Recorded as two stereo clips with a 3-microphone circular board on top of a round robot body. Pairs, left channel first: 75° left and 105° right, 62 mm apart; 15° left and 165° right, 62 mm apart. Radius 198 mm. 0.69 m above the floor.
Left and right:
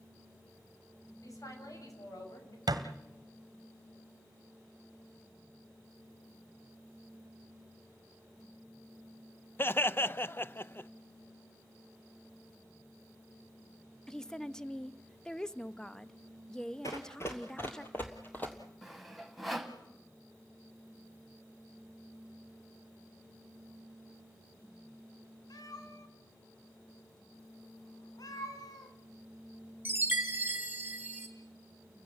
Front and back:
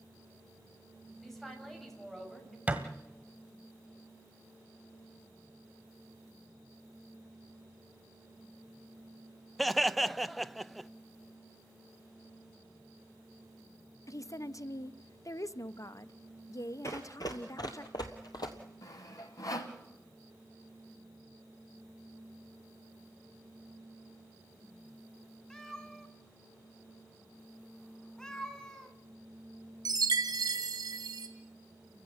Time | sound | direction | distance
1.2 | a woman speaking | 100° left | 6 m
2.7 | a thud | 95° right | 1.3 m
9.6 | laughter | 105° left | 1.0 m
14.1 | a woman speaking | 5° right | 1.0 m
16.8 | running footsteps | 50° left | 0.7 m
18.8 | sawing | 20° right | 0.9 m
25.5 | a cat meowing | 95° left | 1.4 m
29.9 | a chime | 165° right | 2 m